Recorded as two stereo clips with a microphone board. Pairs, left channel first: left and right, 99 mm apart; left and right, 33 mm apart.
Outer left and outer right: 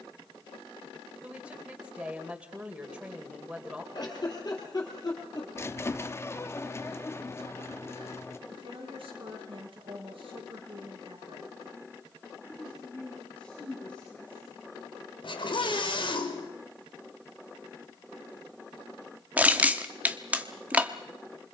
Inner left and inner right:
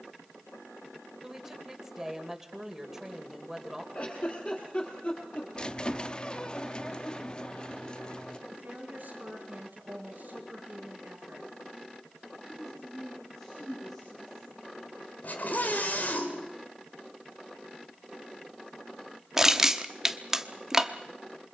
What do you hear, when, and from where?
1.2 s a woman speaking: 10° right (ahead or behind), 3 m
3.9 s a giggle: 40° left (ahead or behind), 5 m
5.5 s a squeak: 25° left (ahead or behind), 0.6 m
8.5 s a woman speaking: 60° right (ahead or behind), 8.5 m
12.5 s a woman speaking: 15° left (ahead or behind), 6.5 m
15.2 s a scream: 55° left (ahead or behind), 3 m
19.4 s crushing: 15° right (ahead or behind), 1.2 m